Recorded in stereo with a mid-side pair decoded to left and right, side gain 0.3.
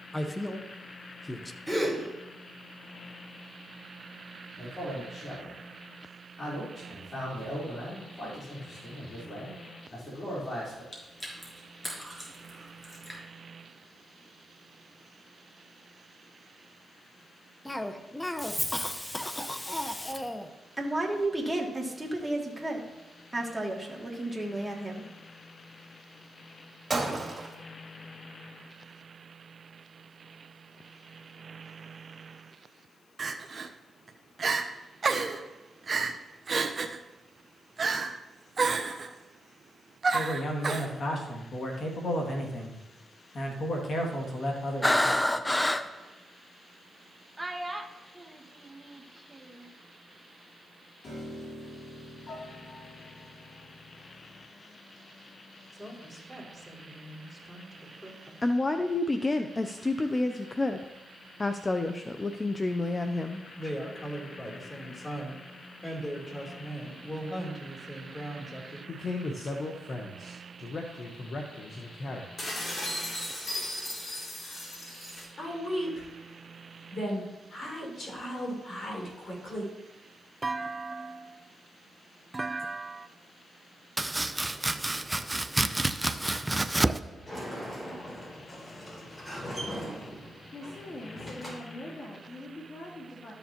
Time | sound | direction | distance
0.1 | a man speaking | 25° left | 1.1 m
1.7 | a gasp | 5° left | 5 m
4.6 | a man speaking | 50° left | 4 m
10.9 | chewing | 30° left | 4.5 m
17.6 | a cough | 20° left | 1.1 m
20.8 | a woman speaking | 5° right | 2.5 m
26.9 | breaking glass | 30° right | 3 m
33.2 | crying | 45° right | 0.9 m
40.1 | a man speaking | 60° left | 2.5 m
44.8 | breathing | 20° left | 0.6 m
47.4 | a child speaking | 15° right | 1.3 m
51.0 | a piano | 65° left | 3 m
55.7 | a woman speaking | 5° left | 5.5 m
58.4 | a woman speaking | 35° left | 0.5 m
63.6 | a woman speaking | 35° left | 3.5 m
68.9 | a man speaking | 60° left | 1.1 m
72.4 | dishes clattering | 45° left | 3 m
75.4 | a woman speaking | 60° left | 5.5 m
80.4 | a clunk | 20° right | 0.5 m
84.0 | chopping | 10° right | 0.6 m
87.3 | a sliding door | 35° left | 4 m
90.5 | a woman speaking | 50° left | 2.0 m